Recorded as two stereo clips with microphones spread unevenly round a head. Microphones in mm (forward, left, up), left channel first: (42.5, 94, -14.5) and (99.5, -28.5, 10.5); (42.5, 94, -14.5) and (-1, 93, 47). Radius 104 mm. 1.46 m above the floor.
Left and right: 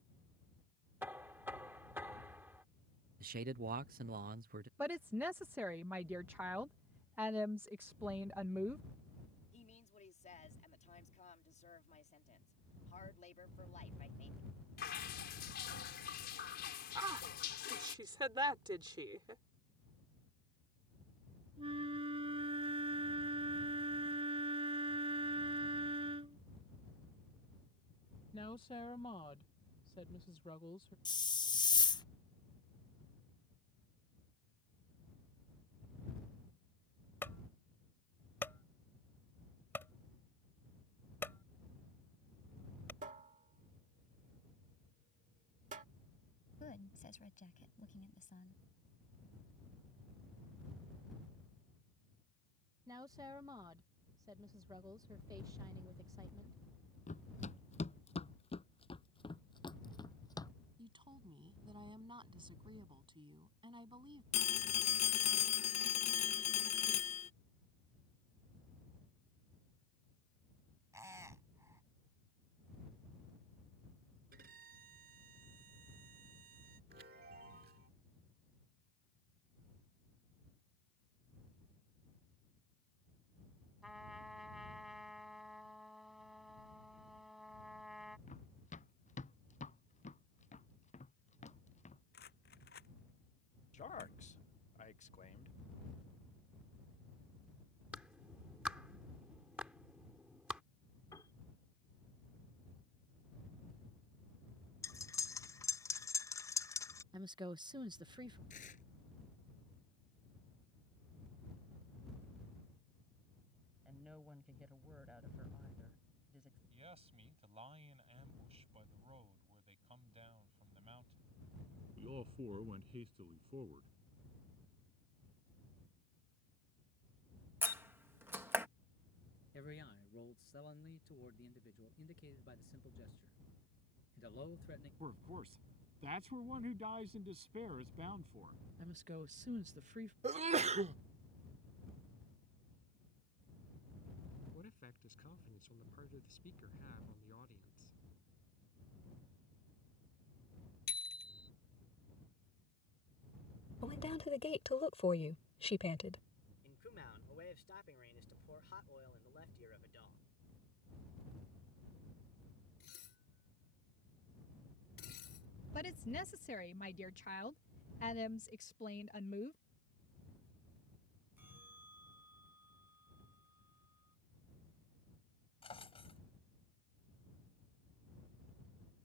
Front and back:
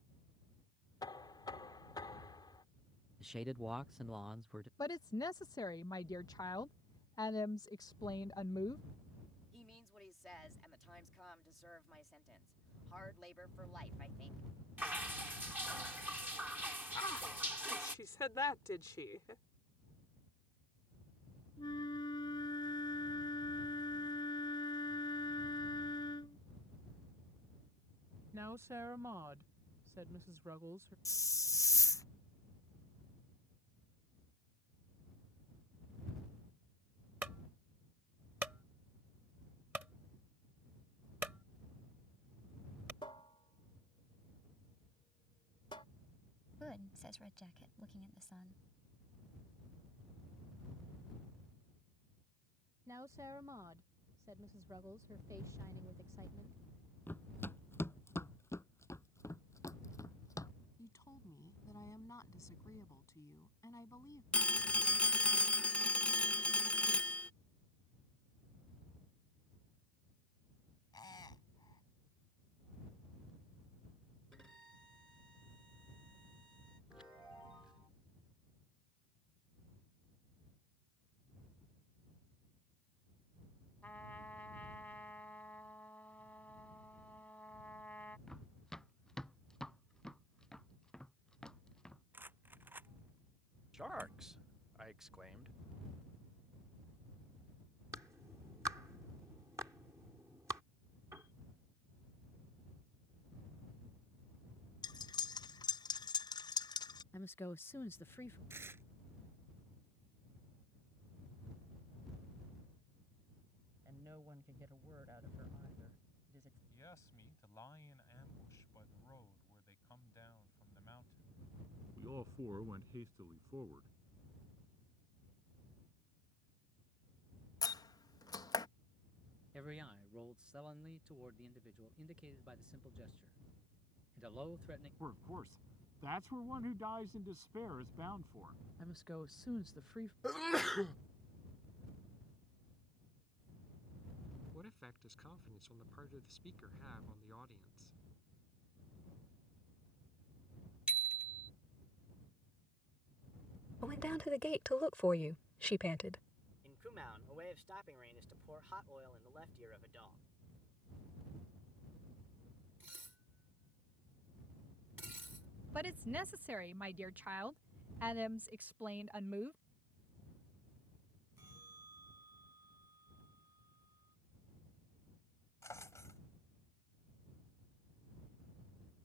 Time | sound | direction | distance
1.0 | knocking | 5° left | ?
3.2 | a man speaking | 60° right | ?
4.8 | a woman speaking | 10° left | ?
9.5 | a woman speaking | 85° left | ?
14.8 | dripping | 140° left | ?
16.9 | a woman speaking | 10° right | ?
21.6 | a flute | 30° right | ?
28.3 | a woman speaking | 175° right | ?
31.1 | a hiss | 50° left | ?
37.2 | a clunk | 160° right | ?
43.0 | a cupboard door | 70° right | ?
46.6 | a woman speaking | 90° left | ?
52.9 | a woman speaking | 140° right | ?
57.1 | running footsteps | 90° left | ?
60.8 | a woman speaking | 15° right | ?
64.3 | a phone ringing | 150° left | ?
70.9 | a squeak | 5° right | ?
74.3 | a violin | 95° right | ?
76.9 | a chime | 95° right | ?
83.8 | a trumpet | 145° right | ?
88.3 | running footsteps | 85° left | ?
92.1 | a rattle | 150° left | ?
93.7 | a man speaking | 85° left | ?
97.9 | a clap | 150° right | ?
101.1 | a piano | 170° right | ?
104.8 | cutlery clinking | 55° left | ?
107.1 | a woman speaking | 5° right | ?
108.5 | tearing paper | 170° left | ?
113.8 | a woman speaking | 150° right | ?
116.7 | a man speaking | 25° right | ?
122.0 | a man speaking | 130° right | ?
127.6 | a door slam | 5° left | ?
129.5 | a man speaking | 150° left | ?
135.0 | a man speaking | 125° right | ?
138.8 | a woman speaking | 115° right | ?
140.2 | a sneeze | 25° right | ?
144.5 | a man speaking | 95° left | ?
150.9 | a bicycle bell | 125° left | ?
153.8 | a woman speaking | 70° left | ?
156.6 | a man speaking | 125° left | ?
162.8 | dishes clattering | 150° left | ?
165.7 | a woman speaking | 170° left | ?
171.4 | a bell | 145° right | ?
175.6 | a drawer | 65° left | ?